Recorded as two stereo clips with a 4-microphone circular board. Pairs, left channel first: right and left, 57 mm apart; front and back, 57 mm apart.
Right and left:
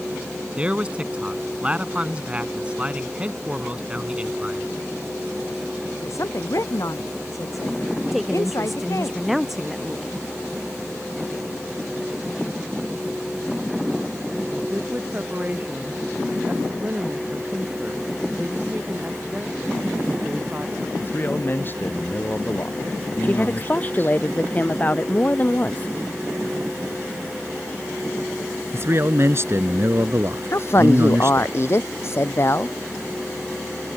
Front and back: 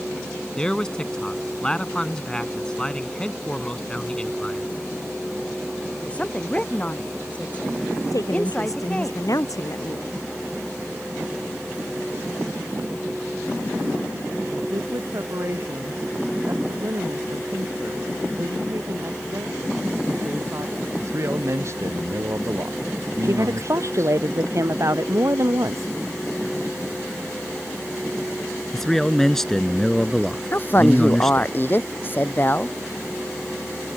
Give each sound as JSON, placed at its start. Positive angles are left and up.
{"t": 0.6, "sound": "a man speaking", "azimuth_deg": 55}
{"t": 6.0, "sound": "a woman speaking", "azimuth_deg": -65}
{"t": 8.1, "sound": "a woman speaking", "azimuth_deg": 5}
{"t": 14.7, "sound": "a woman speaking", "azimuth_deg": 150}
{"t": 21.0, "sound": "a man speaking", "azimuth_deg": -145}
{"t": 23.2, "sound": "a woman speaking", "azimuth_deg": -150}
{"t": 28.7, "sound": "a man speaking", "azimuth_deg": 85}
{"t": 30.5, "sound": "a woman speaking", "azimuth_deg": -50}